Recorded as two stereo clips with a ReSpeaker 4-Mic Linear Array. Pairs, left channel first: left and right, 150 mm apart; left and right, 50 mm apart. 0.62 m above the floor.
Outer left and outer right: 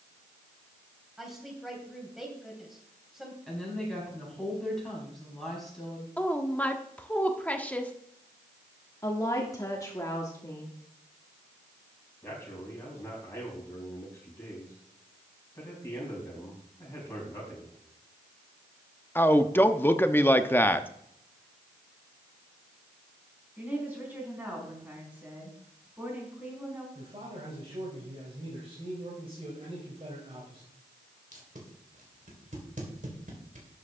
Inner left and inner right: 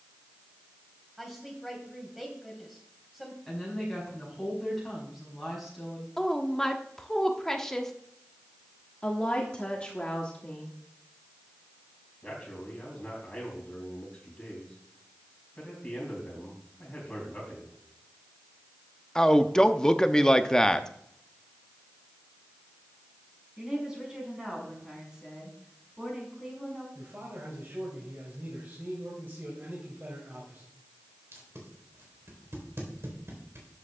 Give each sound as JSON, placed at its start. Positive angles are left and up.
{"t": 1.2, "sound": "a woman speaking", "side_deg": -5, "distance_m": 3.5}
{"t": 3.5, "sound": "a woman speaking", "side_deg": 0, "distance_m": 5.5}
{"t": 6.2, "sound": "a woman speaking", "side_deg": 10, "distance_m": 1.2}
{"t": 9.0, "sound": "a woman speaking", "side_deg": 20, "distance_m": 1.4}
{"t": 12.2, "sound": "a man speaking", "side_deg": 20, "distance_m": 5.0}
{"t": 19.1, "sound": "a man speaking", "side_deg": 15, "distance_m": 0.6}
{"t": 23.6, "sound": "a woman speaking", "side_deg": -10, "distance_m": 5.0}
{"t": 26.9, "sound": "a man speaking", "side_deg": -40, "distance_m": 3.0}
{"t": 31.3, "sound": "tape being pulled", "side_deg": -60, "distance_m": 3.0}